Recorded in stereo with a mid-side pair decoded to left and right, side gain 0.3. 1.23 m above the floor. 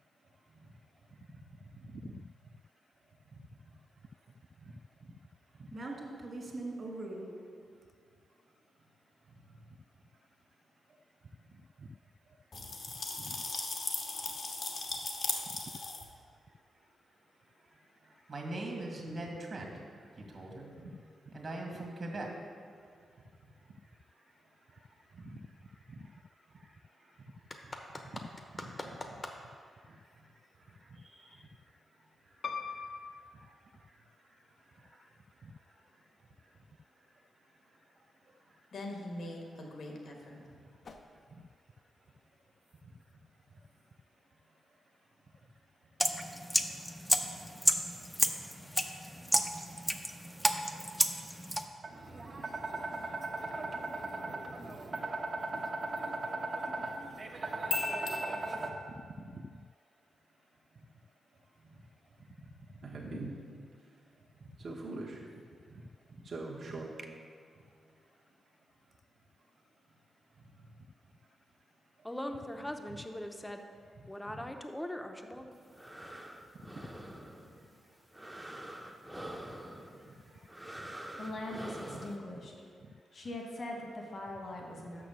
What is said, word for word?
Mounted Policeman O'Roon. My name is Ned Trent, he told her, and I am from Quebec. Then he made a great effort. I have been so foolish, so short. Alone with her husband, she would have said, "What ought I to order, Archibald?" The lamp was extinguished. She had said that the firelight was enough.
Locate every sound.
5.7 s a woman speaking: 45° right, 1.9 m
12.5 s a pop: 65° left, 1.1 m
18.3 s a man speaking: 55° right, 1.9 m
27.5 s a clap: 35° left, 0.9 m
32.4 s a piano: 55° left, 0.7 m
38.7 s a woman speaking: 70° left, 1.3 m
40.9 s a whoosh: 60° left, 0.6 m
46.0 s dripping: 5° left, 0.6 m
51.8 s tapping: 45° right, 0.9 m
57.7 s a chime: 65° left, 1.2 m
62.8 s a man speaking: 55° right, 1.2 m
67.0 s a finger snap: 35° right, 0.7 m
72.0 s a woman speaking: 15° left, 0.7 m
75.5 s breathing: straight ahead, 0.8 m
81.2 s a woman speaking: 60° left, 1.4 m